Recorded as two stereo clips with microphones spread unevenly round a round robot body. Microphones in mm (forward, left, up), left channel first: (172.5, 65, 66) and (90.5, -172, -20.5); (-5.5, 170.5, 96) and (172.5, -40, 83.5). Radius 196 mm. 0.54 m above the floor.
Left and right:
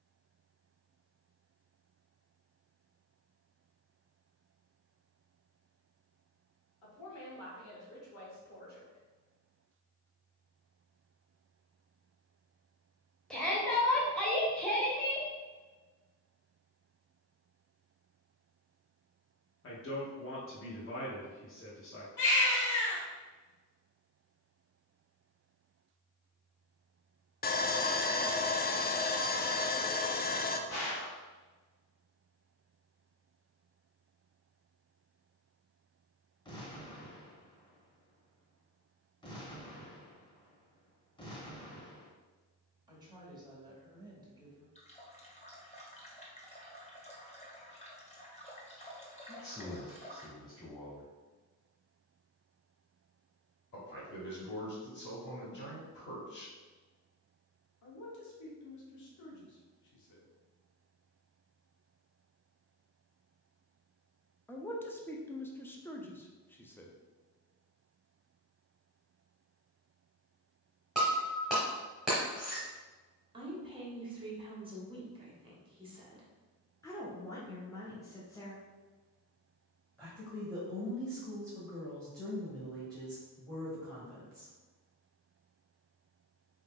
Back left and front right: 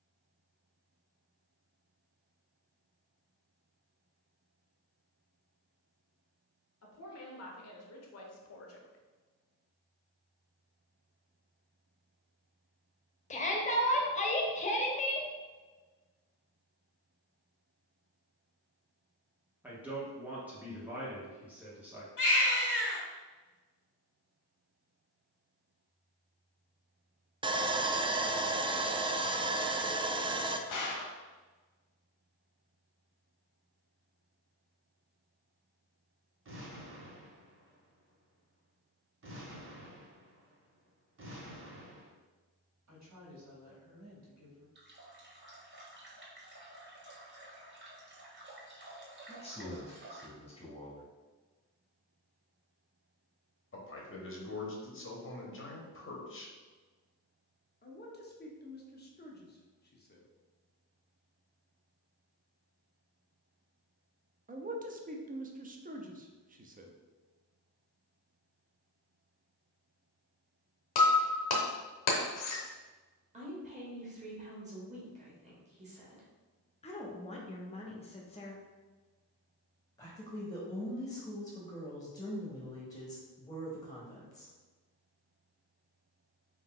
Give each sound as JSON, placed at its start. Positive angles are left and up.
{"t": 6.8, "sound": "a woman speaking", "azimuth_deg": 100, "distance_m": 1.6}
{"t": 13.3, "sound": "a shout", "azimuth_deg": -175, "distance_m": 0.7}
{"t": 19.6, "sound": "a man speaking", "azimuth_deg": 30, "distance_m": 1.3}
{"t": 22.2, "sound": "a baby crying", "azimuth_deg": 90, "distance_m": 1.6}
{"t": 27.4, "sound": "sawing", "azimuth_deg": 10, "distance_m": 0.5}
{"t": 30.7, "sound": "a gunshot", "azimuth_deg": 130, "distance_m": 1.1}
{"t": 36.5, "sound": "an explosion", "azimuth_deg": -5, "distance_m": 1.5}
{"t": 42.9, "sound": "a woman speaking", "azimuth_deg": -45, "distance_m": 2.0}
{"t": 44.8, "sound": "a running tap", "azimuth_deg": 0, "distance_m": 1.7}
{"t": 49.3, "sound": "a man speaking", "azimuth_deg": 170, "distance_m": 1.3}
{"t": 53.7, "sound": "a man speaking", "azimuth_deg": 125, "distance_m": 1.2}
{"t": 57.8, "sound": "a man speaking", "azimuth_deg": 80, "distance_m": 1.3}
{"t": 64.5, "sound": "a man speaking", "azimuth_deg": -40, "distance_m": 0.7}
{"t": 71.0, "sound": "breaking glass", "azimuth_deg": 160, "distance_m": 0.6}
{"t": 73.3, "sound": "a woman speaking", "azimuth_deg": -95, "distance_m": 1.4}
{"t": 76.8, "sound": "a woman speaking", "azimuth_deg": 175, "distance_m": 0.7}
{"t": 80.0, "sound": "a woman speaking", "azimuth_deg": -165, "distance_m": 1.0}